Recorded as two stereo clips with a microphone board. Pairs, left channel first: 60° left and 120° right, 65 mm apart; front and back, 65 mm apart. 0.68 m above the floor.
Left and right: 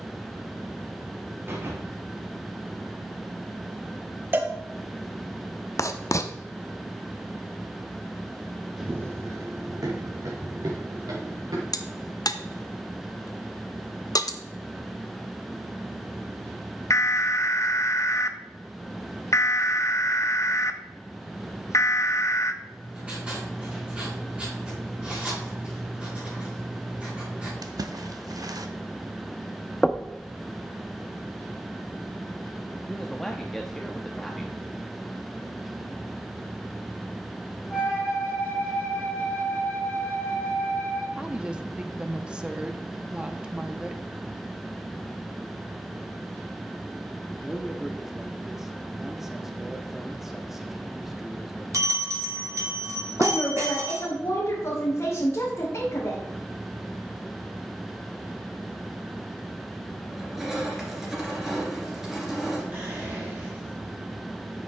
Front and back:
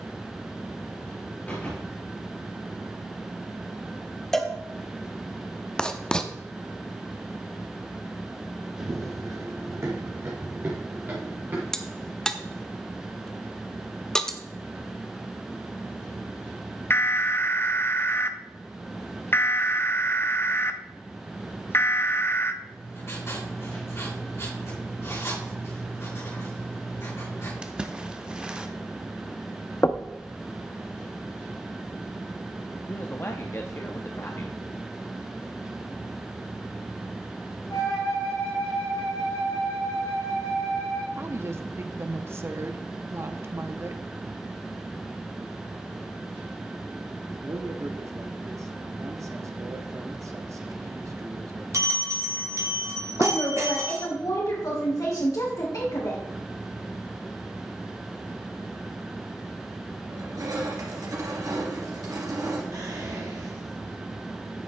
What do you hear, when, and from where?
1.5 s a thud: 65° right, 2 m
4.3 s a cowbell: 80° right, 0.9 m
5.8 s writing: 70° left, 0.6 m
8.8 s running footsteps: 175° right, 1.3 m; by 11.6 s 120° right, 3.5 m
11.7 s a crack: 80° left, 0.6 m
16.9 s an alarm: 45° left, 0.5 m
22.6 s writing: 45° right, 5 m
27.6 s a splash: 105° right, 0.7 m
29.8 s knocking: 15° right, 0.6 m
32.9 s a man speaking: 20° right, 0.6 m
37.7 s a flute: straight ahead, 4.5 m
41.1 s a woman speaking: 170° left, 0.7 m
47.4 s a man speaking: 155° left, 1.1 m
51.7 s a bell: 150° right, 1.5 m
53.2 s a woman speaking: 20° left, 2.5 m
60.1 s crushing: 155° left, 2.5 m
62.7 s whispering: 170° right, 1.2 m